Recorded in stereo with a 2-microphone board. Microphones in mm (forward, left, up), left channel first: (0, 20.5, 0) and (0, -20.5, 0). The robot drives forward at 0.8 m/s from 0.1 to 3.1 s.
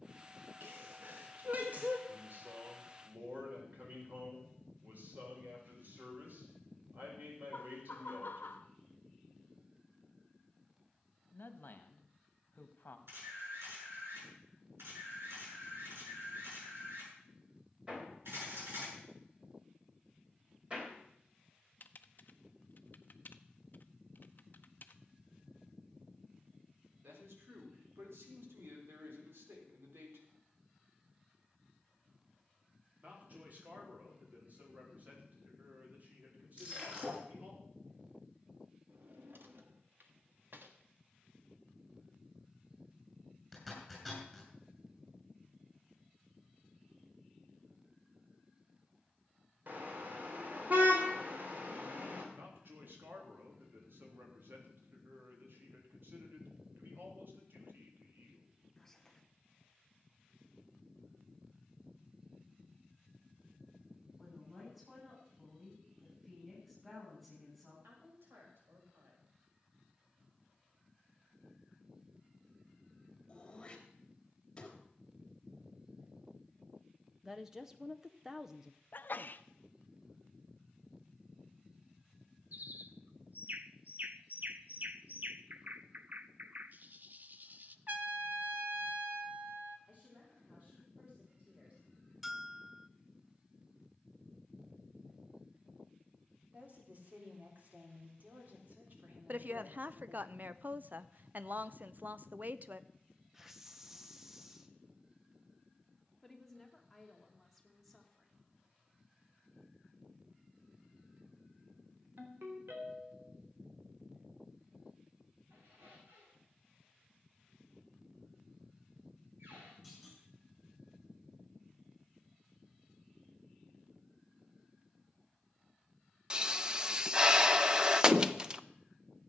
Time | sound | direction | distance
0.6 | a sneeze | 70° right (ahead or behind) | 1.4 m
2.1 | a man speaking | 60° right (ahead or behind) | 5 m
7.5 | laughter | 60° left (ahead or behind) | 1.3 m
11.3 | a man speaking | 55° left (ahead or behind) | 1.5 m
13.1 | a camera shutter | 75° right (ahead or behind) | 7.5 m
17.9 | hammering | 25° right (ahead or behind) | 4 m
21.8 | typing on a keyboard | 50° left (ahead or behind) | 0.9 m
27.0 | a man speaking | 80° right | 4.5 m
33.0 | a man speaking | 45° right (ahead or behind) | 4.5 m
36.6 | breaking glass | 25° right (ahead or behind) | 6 m
38.9 | a drawer | 65° right (ahead or behind) | 1.4 m
43.5 | a zipper | 5° right (ahead or behind) | 6.5 m
49.7 | a car horn | 45° right (ahead or behind) | 3 m
52.4 | a man speaking | 60° right (ahead or behind) | 3.5 m
58.8 | whispering | 10° left (ahead or behind) | 0.8 m
64.2 | a woman speaking | 5° right (ahead or behind) | 10 m
67.8 | a woman speaking | 80° right | 7 m
73.3 | throat clearing | 20° left (ahead or behind) | 3 m
77.2 | a woman speaking | 10° right (ahead or behind) | 0.7 m
78.9 | a sneeze | 55° left (ahead or behind) | 0.8 m
82.5 | a bird | 45° right (ahead or behind) | 0.6 m
87.9 | a trumpet | 50° right (ahead or behind) | 1.8 m
89.9 | a woman speaking | 30° right (ahead or behind) | 3.5 m
92.2 | a bell | 5° right (ahead or behind) | 0.7 m
96.5 | a woman speaking | 45° right (ahead or behind) | 4 m
99.3 | a woman speaking | 45° right (ahead or behind) | 0.6 m
103.3 | a hiss | 10° right (ahead or behind) | 0.9 m
106.2 | a woman speaking | centre (ahead or behind) | 2.5 m
112.2 | a ringtone | 75° right (ahead or behind) | 3 m
115.5 | a squeak | 75° right (ahead or behind) | 6.5 m
119.8 | a clunk | 10° right (ahead or behind) | 9 m
126.3 | a pop | 20° right (ahead or behind) | 0.6 m